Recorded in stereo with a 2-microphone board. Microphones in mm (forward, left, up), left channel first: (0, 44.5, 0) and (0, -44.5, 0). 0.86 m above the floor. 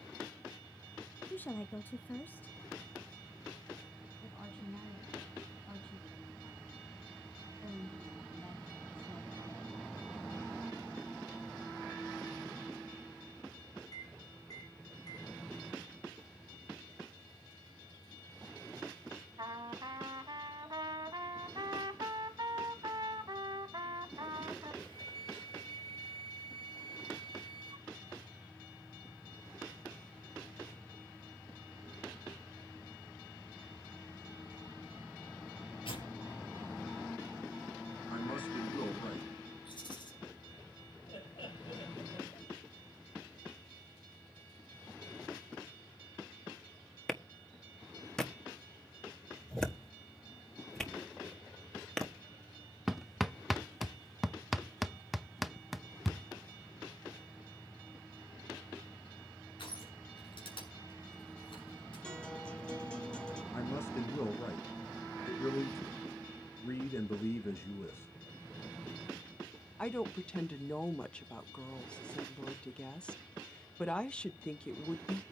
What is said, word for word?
Who shall I go to first? If Archie married. Archie. Um, read and believe as you list. I don't pretend to know much about girls, said Lord de Guest, but I should think it would be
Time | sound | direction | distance
1.3 | a woman speaking | 20° left (ahead or behind) | 0.6 m
4.2 | a woman speaking | 10° left (ahead or behind) | 5.5 m
13.9 | a microwave | 50° left (ahead or behind) | 5 m
19.4 | a trumpet | 50° right (ahead or behind) | 1.0 m
24.8 | a flute | 75° right (ahead or behind) | 0.7 m
35.9 | tearing paper | 75° left (ahead or behind) | 7 m
38.1 | a man speaking | 85° left | 7 m
39.6 | a rattle | 65° left (ahead or behind) | 4 m
41.0 | laughter | 80° left | 4.5 m
47.1 | a clap | 5° left (ahead or behind) | 1.4 m
52.9 | hammering | 5° right (ahead or behind) | 0.6 m
59.6 | crushing | 70° left (ahead or behind) | 8 m
62.0 | a guitar | 10° left (ahead or behind) | 3 m
63.5 | a man speaking | 25° left (ahead or behind) | 0.9 m
69.8 | a woman speaking | 10° left (ahead or behind) | 0.6 m